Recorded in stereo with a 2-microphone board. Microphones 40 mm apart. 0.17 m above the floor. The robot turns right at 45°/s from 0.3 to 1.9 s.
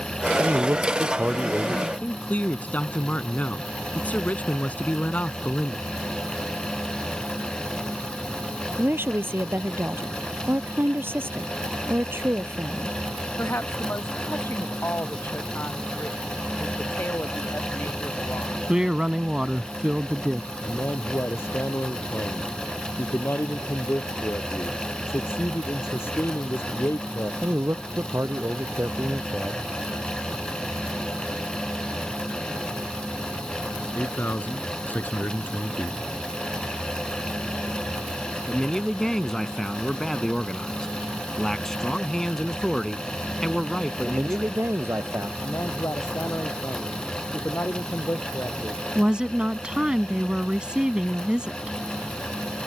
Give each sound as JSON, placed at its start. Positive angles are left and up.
{"t": 0.4, "sound": "a man speaking", "azimuth_deg": -80}
{"t": 2.0, "sound": "a man speaking", "side_deg": 40}
{"t": 8.8, "sound": "a woman speaking", "side_deg": -60}
{"t": 13.4, "sound": "a woman speaking", "side_deg": 55}
{"t": 18.7, "sound": "a man speaking", "side_deg": -20}
{"t": 20.6, "sound": "a man speaking", "side_deg": 70}
{"t": 27.4, "sound": "a man speaking", "side_deg": -65}
{"t": 34.0, "sound": "a man speaking", "side_deg": 55}
{"t": 38.5, "sound": "a man speaking", "side_deg": 10}
{"t": 44.0, "sound": "a man speaking", "side_deg": -70}
{"t": 45.4, "sound": "a man speaking", "side_deg": 75}
{"t": 49.0, "sound": "a woman speaking", "side_deg": -25}